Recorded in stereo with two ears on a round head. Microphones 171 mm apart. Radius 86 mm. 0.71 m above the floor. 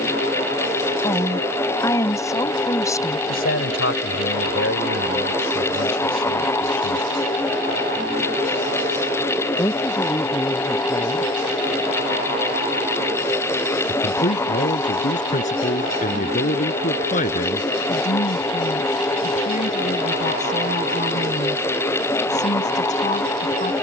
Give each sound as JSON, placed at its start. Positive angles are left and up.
{"t": 1.0, "sound": "a woman speaking", "side_deg": 15}
{"t": 3.3, "sound": "a man speaking", "side_deg": 75}
{"t": 9.6, "sound": "a man speaking", "side_deg": 15}
{"t": 13.9, "sound": "a man speaking", "side_deg": 40}
{"t": 17.9, "sound": "a woman speaking", "side_deg": 40}